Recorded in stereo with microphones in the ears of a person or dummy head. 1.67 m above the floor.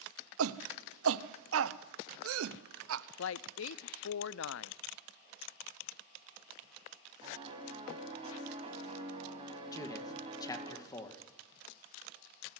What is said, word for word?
Flight eight four nine. Judith, Chapter four.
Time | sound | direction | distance
0.4 | a shout | 85° right | 0.9 m
3.2 | a woman speaking | 70° left (ahead or behind) | 0.5 m
7.2 | a piano | 25° right (ahead or behind) | 3 m
9.7 | a man speaking | 20° left (ahead or behind) | 2 m